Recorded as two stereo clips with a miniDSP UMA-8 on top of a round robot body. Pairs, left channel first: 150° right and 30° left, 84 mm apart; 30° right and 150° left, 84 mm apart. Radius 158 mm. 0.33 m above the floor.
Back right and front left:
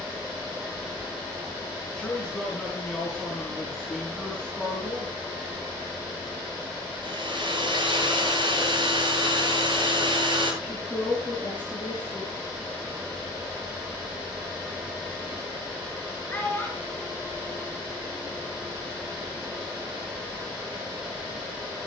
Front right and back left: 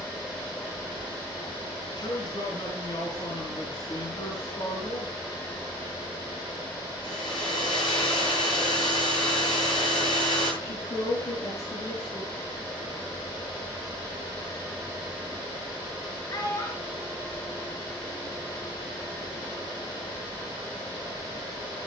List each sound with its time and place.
1.9 s a man speaking: 70° right, 5.5 m
7.0 s a hair dryer: straight ahead, 9.5 m
10.6 s a woman speaking: 80° right, 7 m
16.3 s a child speaking: 80° right, 4.5 m